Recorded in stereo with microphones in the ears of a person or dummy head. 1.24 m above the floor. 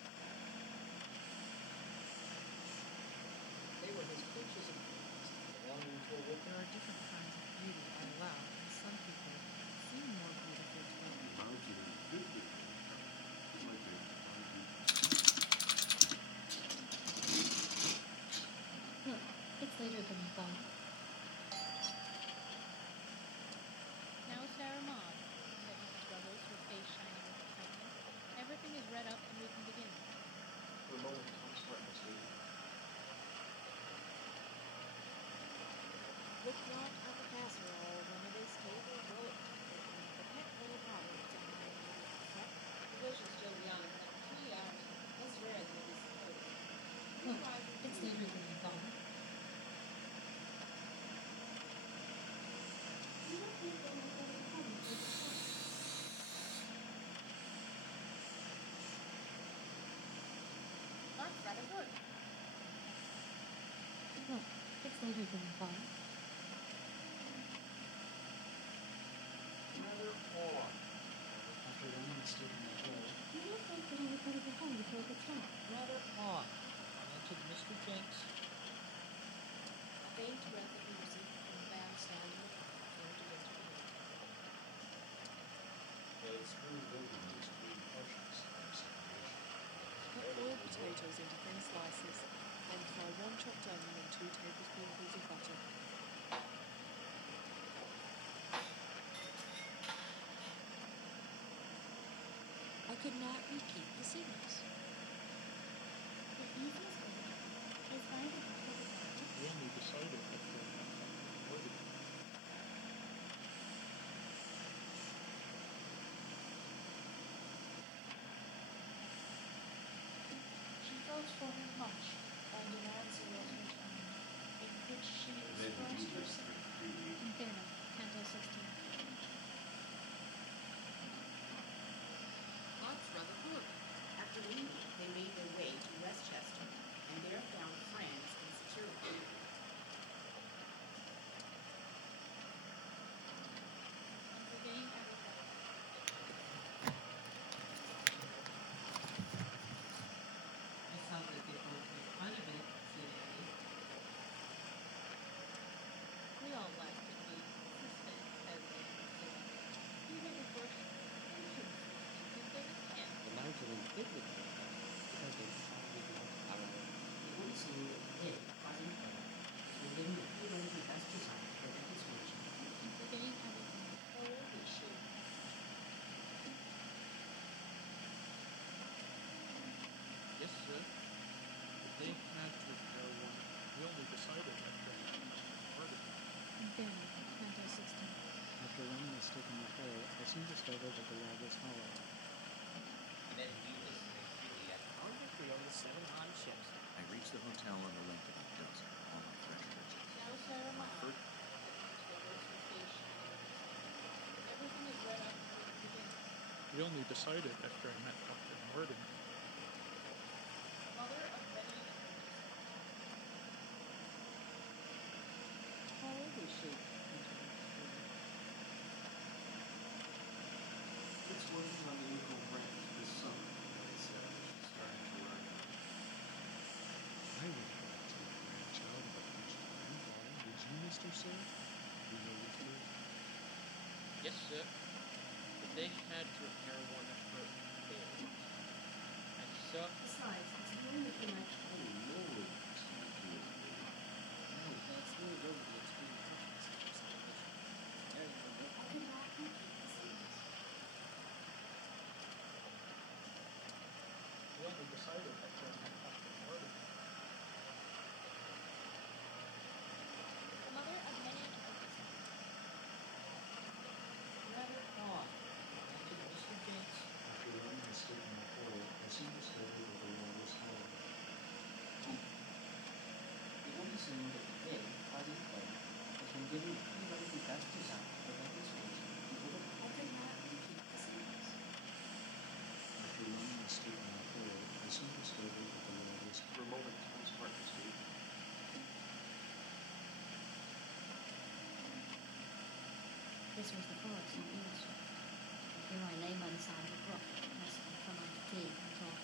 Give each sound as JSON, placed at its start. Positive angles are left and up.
{"t": 3.8, "sound": "a man speaking", "side_deg": 45, "distance_m": 4.0}
{"t": 6.5, "sound": "a woman speaking", "side_deg": 50, "distance_m": 0.5}
{"t": 11.2, "sound": "a man speaking", "side_deg": 85, "distance_m": 2.0}
{"t": 14.8, "sound": "typing on a keyboard", "side_deg": 25, "distance_m": 0.5}
{"t": 16.5, "sound": "tape being pulled", "side_deg": 70, "distance_m": 6.5}
{"t": 19.1, "sound": "a woman speaking", "side_deg": 10, "distance_m": 2.5}
{"t": 21.5, "sound": "a doorbell", "side_deg": -20, "distance_m": 1.2}
{"t": 24.3, "sound": "a woman speaking", "side_deg": 10, "distance_m": 1.0}
{"t": 30.9, "sound": "a man speaking", "side_deg": 25, "distance_m": 4.5}
{"t": 36.4, "sound": "a woman speaking", "side_deg": 25, "distance_m": 0.9}
{"t": 42.9, "sound": "a woman speaking", "side_deg": 35, "distance_m": 4.0}
{"t": 47.2, "sound": "a woman speaking", "side_deg": 60, "distance_m": 7.0}
{"t": 53.2, "sound": "a woman speaking", "side_deg": 60, "distance_m": 4.5}
{"t": 54.8, "sound": "sawing", "side_deg": -20, "distance_m": 2.5}
{"t": 61.1, "sound": "a woman speaking", "side_deg": 15, "distance_m": 3.0}
{"t": 64.3, "sound": "a woman speaking", "side_deg": -10, "distance_m": 1.5}
{"t": 69.7, "sound": "a man speaking", "side_deg": 55, "distance_m": 6.0}
{"t": 71.6, "sound": "a man speaking", "side_deg": 65, "distance_m": 7.0}
{"t": 73.3, "sound": "a woman speaking", "side_deg": -30, "distance_m": 1.6}
{"t": 75.7, "sound": "a man speaking", "side_deg": -30, "distance_m": 1.2}
{"t": 80.0, "sound": "a woman speaking", "side_deg": 55, "distance_m": 3.5}
{"t": 86.2, "sound": "a man speaking", "side_deg": 40, "distance_m": 5.0}
{"t": 90.1, "sound": "a woman speaking", "side_deg": -40, "distance_m": 0.5}
{"t": 96.3, "sound": "dishes clattering", "side_deg": -5, "distance_m": 1.5}
{"t": 102.9, "sound": "a woman speaking", "side_deg": -25, "distance_m": 0.7}
{"t": 106.4, "sound": "a woman speaking", "side_deg": 40, "distance_m": 2.5}
{"t": 109.4, "sound": "a man speaking", "side_deg": 40, "distance_m": 1.0}
{"t": 120.8, "sound": "a woman speaking", "side_deg": 25, "distance_m": 6.0}
{"t": 125.5, "sound": "a man speaking", "side_deg": 75, "distance_m": 7.5}
{"t": 127.2, "sound": "a woman speaking", "side_deg": 5, "distance_m": 1.4}
{"t": 132.8, "sound": "a woman speaking", "side_deg": 70, "distance_m": 1.9}
{"t": 134.2, "sound": "a woman speaking", "side_deg": 85, "distance_m": 3.0}
{"t": 139.0, "sound": "a snare drum", "side_deg": 75, "distance_m": 6.5}
{"t": 144.3, "sound": "a woman speaking", "side_deg": 80, "distance_m": 4.5}
{"t": 146.1, "sound": "a drawer", "side_deg": -60, "distance_m": 0.7}
{"t": 150.9, "sound": "a woman speaking", "side_deg": 85, "distance_m": 10.0}
{"t": 156.4, "sound": "a woman speaking", "side_deg": 0, "distance_m": 2.5}
{"t": 163.2, "sound": "a man speaking", "side_deg": -30, "distance_m": 1.1}
{"t": 167.2, "sound": "a man speaking", "side_deg": 80, "distance_m": 6.5}
{"t": 172.8, "sound": "a woman speaking", "side_deg": -15, "distance_m": 1.0}
{"t": 174.1, "sound": "a woman speaking", "side_deg": 45, "distance_m": 5.5}
{"t": 180.4, "sound": "a man speaking", "side_deg": -80, "distance_m": 1.0}
{"t": 183.7, "sound": "a man speaking", "side_deg": -80, "distance_m": 0.9}
{"t": 186.6, "sound": "a woman speaking", "side_deg": -70, "distance_m": 0.7}
{"t": 188.6, "sound": "a man speaking", "side_deg": 15, "distance_m": 0.7}
{"t": 193.3, "sound": "a man speaking", "side_deg": 50, "distance_m": 7.5}
{"t": 194.9, "sound": "a man speaking", "side_deg": -75, "distance_m": 1.1}
{"t": 196.9, "sound": "a man speaking", "side_deg": 65, "distance_m": 1.0}
{"t": 200.1, "sound": "a woman speaking", "side_deg": 35, "distance_m": 4.5}
{"t": 206.7, "sound": "a man speaking", "side_deg": -55, "distance_m": 0.5}
{"t": 210.8, "sound": "a woman speaking", "side_deg": 20, "distance_m": 6.0}
{"t": 216.0, "sound": "a woman speaking", "side_deg": 0, "distance_m": 1.4}
{"t": 221.2, "sound": "a man speaking", "side_deg": 80, "distance_m": 8.5}
{"t": 227.3, "sound": "a man speaking", "side_deg": 50, "distance_m": 0.6}
{"t": 234.2, "sound": "a man speaking", "side_deg": 0, "distance_m": 1.6}
{"t": 240.0, "sound": "a woman speaking", "side_deg": 85, "distance_m": 9.5}
{"t": 241.6, "sound": "a man speaking", "side_deg": 40, "distance_m": 3.5}
{"t": 244.9, "sound": "a man speaking", "side_deg": -70, "distance_m": 1.5}
{"t": 248.8, "sound": "a woman speaking", "side_deg": 70, "distance_m": 6.5}
{"t": 254.6, "sound": "a man speaking", "side_deg": -20, "distance_m": 2.5}
{"t": 260.6, "sound": "a woman speaking", "side_deg": 25, "distance_m": 1.2}
{"t": 264.5, "sound": "a man speaking", "side_deg": 55, "distance_m": 3.5}
{"t": 267.2, "sound": "a man speaking", "side_deg": 70, "distance_m": 4.5}
{"t": 272.0, "sound": "a whoosh", "side_deg": 30, "distance_m": 3.0}
{"t": 273.6, "sound": "a man speaking", "side_deg": -10, "distance_m": 3.0}
{"t": 279.8, "sound": "a woman speaking", "side_deg": 80, "distance_m": 4.0}
{"t": 283.0, "sound": "a man speaking", "side_deg": 80, "distance_m": 2.5}
{"t": 286.6, "sound": "a man speaking", "side_deg": 10, "distance_m": 3.0}
{"t": 293.6, "sound": "a woman speaking", "side_deg": 0, "distance_m": 2.0}